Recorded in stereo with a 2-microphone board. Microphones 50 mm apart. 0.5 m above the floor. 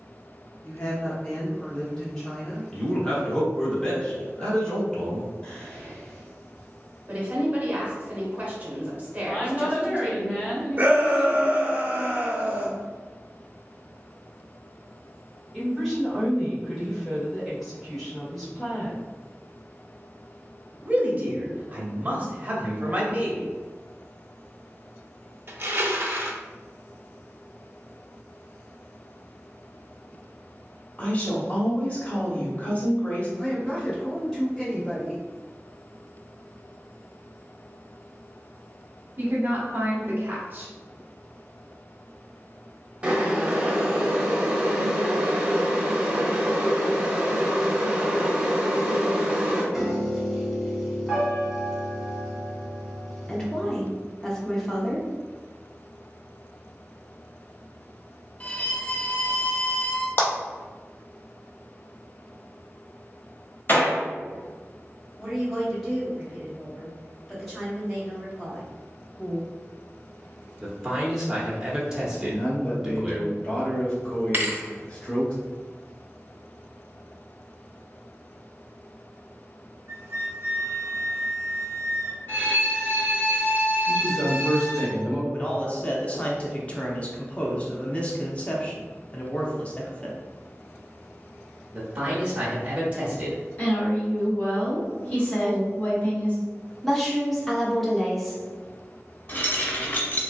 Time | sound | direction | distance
0.6 | a woman speaking | 20° left (ahead or behind) | 1.1 m
2.7 | a man speaking | 20° left (ahead or behind) | 1.2 m
5.4 | whispering | 20° left (ahead or behind) | 1.7 m
7.1 | a woman speaking | 35° right (ahead or behind) | 1.4 m
9.3 | a woman speaking | centre (ahead or behind) | 2.0 m
10.8 | a shout | 35° right (ahead or behind) | 1.1 m
15.5 | a woman speaking | 5° left (ahead or behind) | 1.8 m
20.9 | a man speaking | 30° right (ahead or behind) | 1.0 m
25.5 | crushing | 50° right (ahead or behind) | 0.6 m
31.0 | a woman speaking | 35° left (ahead or behind) | 1.3 m
33.4 | a man speaking | 15° left (ahead or behind) | 1.9 m
39.2 | a woman speaking | 45° right (ahead or behind) | 1.3 m
43.0 | boiling | 25° right (ahead or behind) | 0.8 m
49.7 | a piano | centre (ahead or behind) | 1.1 m
53.3 | a woman speaking | 10° left (ahead or behind) | 0.9 m
58.4 | a violin | 25° left (ahead or behind) | 0.6 m
60.2 | a clap | 45° left (ahead or behind) | 1.3 m
63.7 | a gunshot | 45° left (ahead or behind) | 1.1 m
65.2 | a woman speaking | 5° left (ahead or behind) | 1.9 m
69.2 | a woman speaking | 25° left (ahead or behind) | 0.7 m
70.6 | a man speaking | 15° right (ahead or behind) | 0.8 m
72.2 | a man speaking | 25° left (ahead or behind) | 1.6 m
74.3 | a thud | 45° right (ahead or behind) | 0.6 m
79.9 | a flute | 60° right (ahead or behind) | 0.8 m
82.3 | a violin | 35° left (ahead or behind) | 2.0 m
83.9 | a man speaking | 5° right (ahead or behind) | 1.9 m
85.3 | a man speaking | 25° left (ahead or behind) | 0.8 m
91.7 | a man speaking | 25° right (ahead or behind) | 1.0 m
93.6 | a woman speaking | 30° left (ahead or behind) | 1.9 m
95.4 | a woman speaking | 5° left (ahead or behind) | 0.8 m
99.3 | keys jangling | 35° left (ahead or behind) | 1.2 m